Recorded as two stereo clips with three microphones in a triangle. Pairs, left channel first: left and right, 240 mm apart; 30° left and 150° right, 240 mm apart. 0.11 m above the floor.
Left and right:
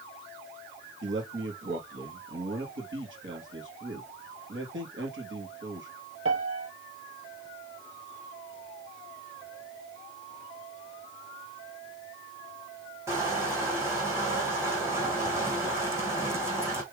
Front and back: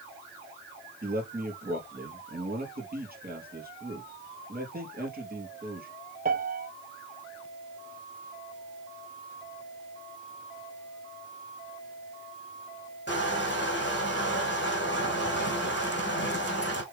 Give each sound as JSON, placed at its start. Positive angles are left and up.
{"t": 1.0, "sound": "a man speaking", "azimuth_deg": -105, "distance_m": 2.5}
{"t": 6.2, "sound": "a piano", "azimuth_deg": -100, "distance_m": 1.1}
{"t": 13.1, "sound": "crushing", "azimuth_deg": -10, "distance_m": 2.5}